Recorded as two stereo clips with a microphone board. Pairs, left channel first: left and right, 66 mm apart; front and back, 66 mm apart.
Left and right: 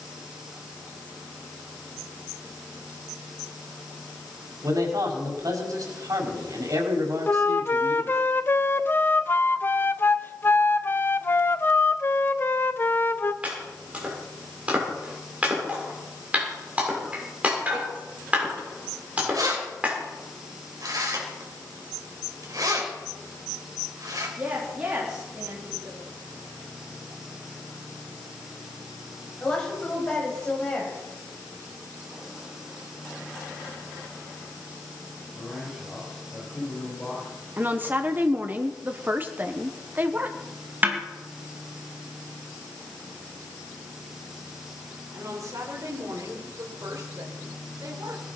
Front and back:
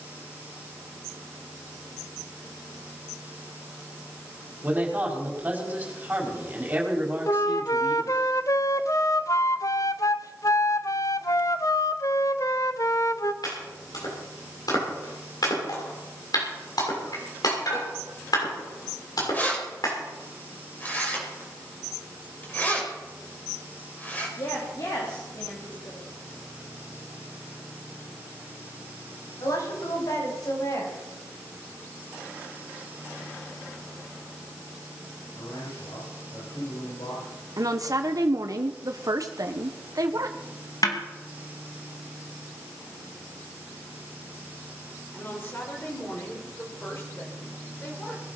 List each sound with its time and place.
4.6 s a man speaking: 115° right, 5.5 m
7.3 s a flute: 30° left, 0.7 m
13.4 s chopping: 20° right, 6.5 m
19.3 s keys jangling: 65° right, 5 m
24.4 s a woman speaking: 20° right, 4.5 m
29.4 s a woman speaking: 15° left, 8 m
35.3 s a man speaking: straight ahead, 8.5 m
37.6 s a woman speaking: 150° right, 1.2 m
40.8 s a snare drum: 25° right, 2.5 m
45.1 s a woman speaking: 60° right, 5.5 m